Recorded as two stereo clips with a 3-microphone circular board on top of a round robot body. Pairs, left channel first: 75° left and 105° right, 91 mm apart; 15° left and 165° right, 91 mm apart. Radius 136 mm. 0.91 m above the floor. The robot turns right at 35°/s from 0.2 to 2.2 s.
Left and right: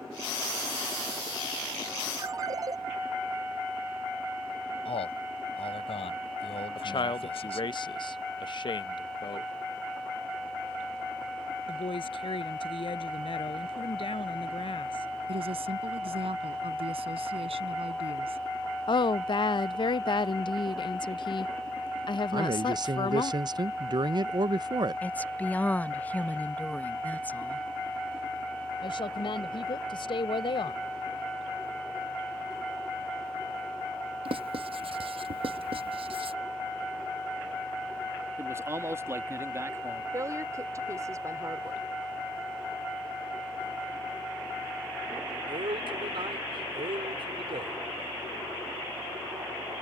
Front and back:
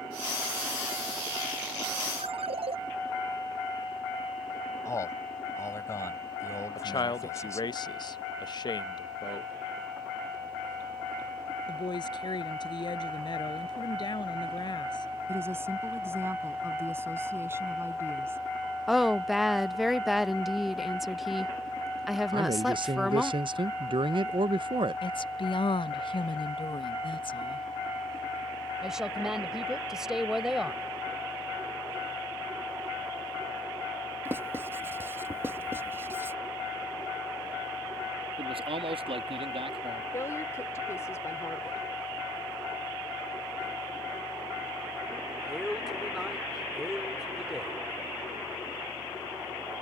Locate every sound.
2.2 s a ringtone: 160° right
4.8 s a man speaking: 70° left
6.8 s a man speaking: 50° left
11.7 s a woman speaking: 50° left
15.3 s a woman speaking: 100° right
18.9 s a woman speaking: 105° left
22.3 s a man speaking: 140° right
25.0 s a woman speaking: 5° left
28.8 s a woman speaking: 110° left
34.2 s writing: 100° right
38.4 s a man speaking: 165° right
40.1 s a woman speaking: 50° right
45.5 s a man speaking: 80° right